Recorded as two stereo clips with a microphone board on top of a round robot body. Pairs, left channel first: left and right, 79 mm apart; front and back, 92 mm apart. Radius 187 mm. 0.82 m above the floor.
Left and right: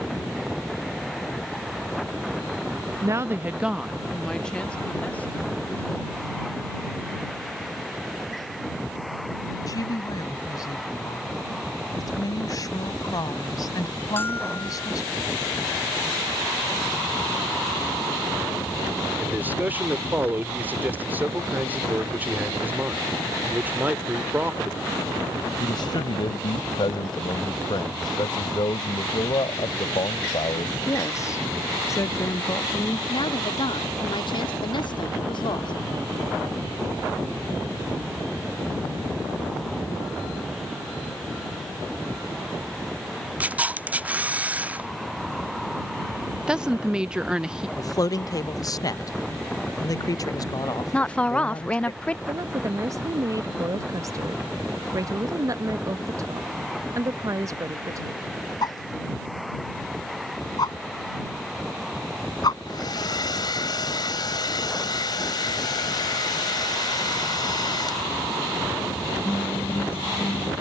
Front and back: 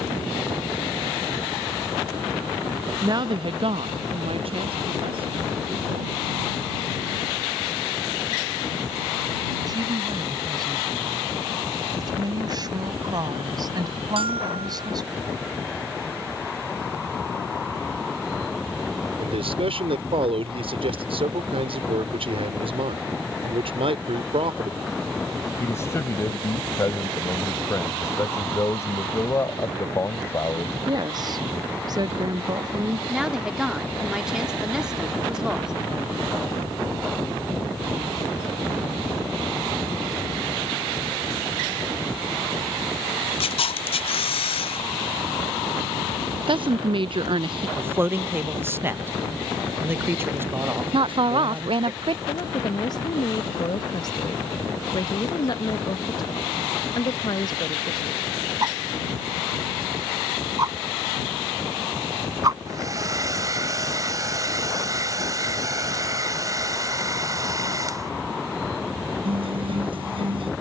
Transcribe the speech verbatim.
Now they had gone, and my chance passed. To the right, as usual, between shrill cries and long voiceless In the discussion that followed, he suggested several kinds of work which he had in his mind, and which might prove profitable. He distributed these presents among his friends, such as those in the villa of the fallen flowers. Yes, said Graham thoughtfully. Now they had gone, and my chance of a nest egg was lost. Doesn't the Major earn a hit? The floating cable snapped, and the creature was got off. Not far off ran a pretty villa with a nicely made boiled custard. Grate a little nutmeg over the top, and the pie is ready for table.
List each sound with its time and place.
3.0 s a woman speaking: 135° right; by 6.2 s 155° left
9.7 s a woman speaking: 135° left
14.2 s a bell: 155° left
19.2 s a man speaking: 160° right
25.6 s a man speaking: 65° left
30.9 s a woman speaking: 140° left
33.1 s a woman speaking: 95° left
43.4 s a camera shutter: 20° right
46.5 s a woman speaking: 170° right
47.8 s a man speaking: 120° left
50.9 s a woman speaking: 165° left
52.3 s a woman speaking: 45° right
58.6 s a whoosh: 125° left
62.7 s a hair dryer: 125° left
69.2 s a guitar: 155° left